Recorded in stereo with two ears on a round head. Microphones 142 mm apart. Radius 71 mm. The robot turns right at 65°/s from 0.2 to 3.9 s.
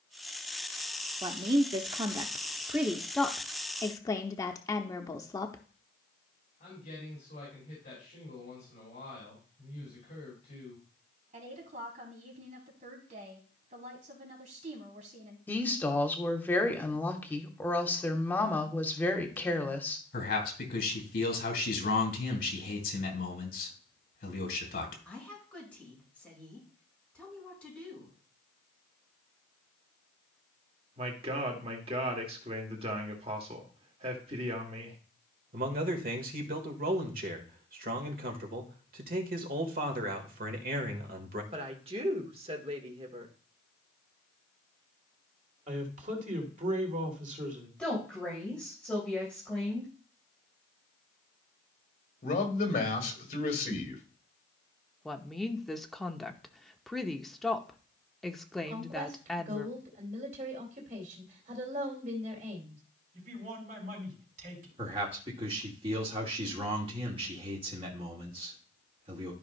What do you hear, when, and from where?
1.2 s a woman speaking: 25° right (ahead or behind), 0.7 m; by 5.6 s 20° left (ahead or behind), 0.7 m
6.6 s a man speaking: 50° left (ahead or behind), 4 m
11.3 s a woman speaking: 50° right (ahead or behind), 3 m
15.5 s a woman speaking: 15° left (ahead or behind), 1.1 m
20.1 s a man speaking: 60° left (ahead or behind), 3 m
25.1 s a woman speaking: 10° left (ahead or behind), 5 m
31.0 s a man speaking: 35° right (ahead or behind), 1.6 m
35.5 s a man speaking: 60° right (ahead or behind), 1.6 m
41.5 s a woman speaking: 35° right (ahead or behind), 1.4 m
45.7 s a man speaking: 50° right (ahead or behind), 2 m
47.8 s a woman speaking: 5° left (ahead or behind), 2.5 m
52.2 s a man speaking: 50° left (ahead or behind), 2 m
55.0 s a woman speaking: centre (ahead or behind), 0.7 m
58.7 s a woman speaking: 50° right (ahead or behind), 2.5 m
63.1 s a man speaking: 55° right (ahead or behind), 4.5 m
64.8 s a man speaking: 35° right (ahead or behind), 1.5 m